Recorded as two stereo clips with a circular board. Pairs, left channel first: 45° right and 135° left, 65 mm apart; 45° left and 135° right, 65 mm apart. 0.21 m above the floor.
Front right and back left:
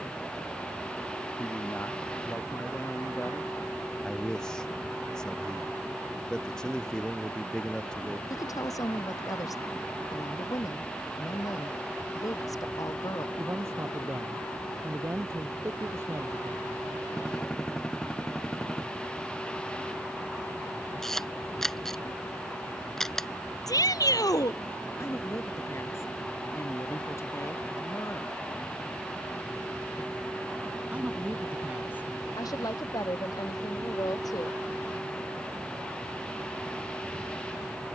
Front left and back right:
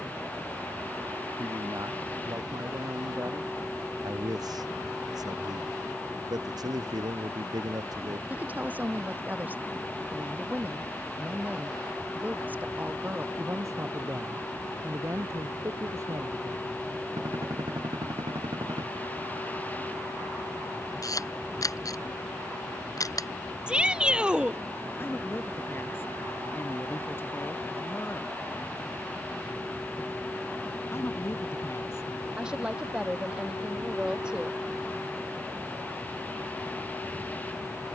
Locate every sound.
1.4 s a man speaking: 105° right
4.0 s a man speaking: 125° right
8.3 s a woman speaking: 70° right
13.4 s a man speaking: 175° right
17.2 s a gunshot: 125° right
21.0 s a camera shutter: 40° left
23.7 s a shout: 60° right
25.0 s a woman speaking: 5° right
30.9 s a woman speaking: 75° left
32.4 s a woman speaking: 60° right